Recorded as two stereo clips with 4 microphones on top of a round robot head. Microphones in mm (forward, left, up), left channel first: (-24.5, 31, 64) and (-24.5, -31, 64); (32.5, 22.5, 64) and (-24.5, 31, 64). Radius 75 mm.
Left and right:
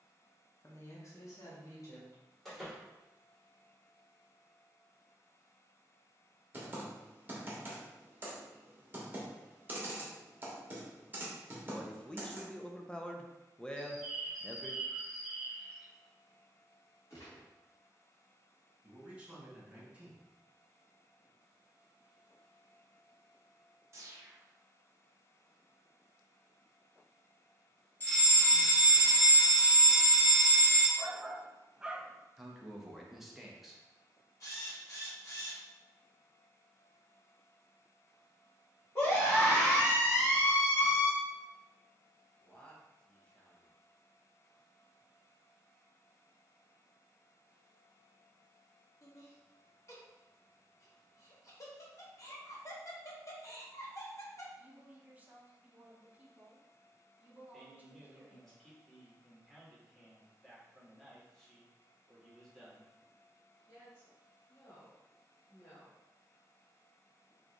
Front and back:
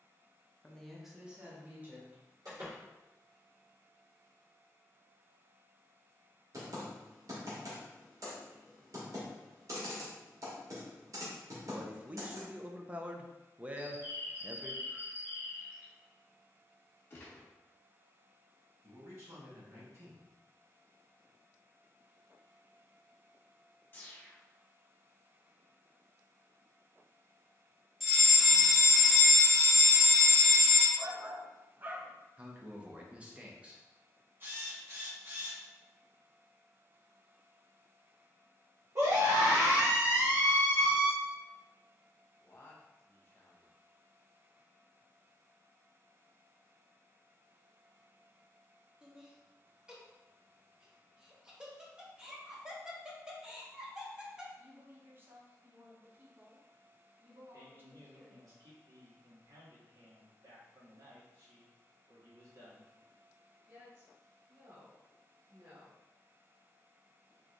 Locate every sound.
0.6 s a woman speaking: 60° left, 0.8 m; by 2.2 s 120° left, 1.5 m
2.5 s a door slam: 175° left, 1.7 m
6.5 s typing on a keyboard: 155° right, 1.1 m
11.7 s a man speaking: 145° left, 0.5 m
13.8 s a bird: straight behind, 1.8 m
17.1 s a gunshot: 35° left, 0.6 m
18.8 s a man speaking: 160° right, 1.9 m
23.9 s a whoosh: 60° right, 1.1 m
28.0 s a fire alarm: 75° left, 1.5 m
31.0 s a shout: 160° right, 0.6 m
32.4 s a man speaking: 175° right, 0.8 m
34.4 s a drill: 120° left, 1.7 m
39.0 s a scream: 145° left, 1.3 m
42.4 s a man speaking: 25° left, 1.1 m
49.0 s laughter: 100° left, 0.9 m
54.6 s a woman speaking: 150° right, 0.9 m
57.5 s a man speaking: 175° left, 1.5 m
63.7 s a woman speaking: 130° left, 1.7 m